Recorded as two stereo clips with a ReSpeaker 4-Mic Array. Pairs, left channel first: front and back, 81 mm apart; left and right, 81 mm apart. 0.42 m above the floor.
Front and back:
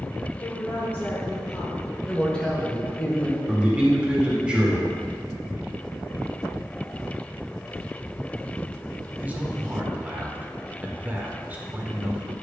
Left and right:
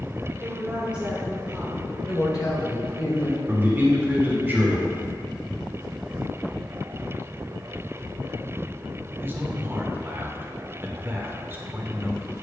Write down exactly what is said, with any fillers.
From the Independent Journal. His little heart laughed, and that was quite enough for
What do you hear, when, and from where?
0.4 s a woman speaking: 30° right, 1.0 m
2.1 s a man speaking: 75° left, 1.3 m
3.5 s a man speaking: 120° right, 1.3 m
9.2 s a man speaking: 130° right, 0.9 m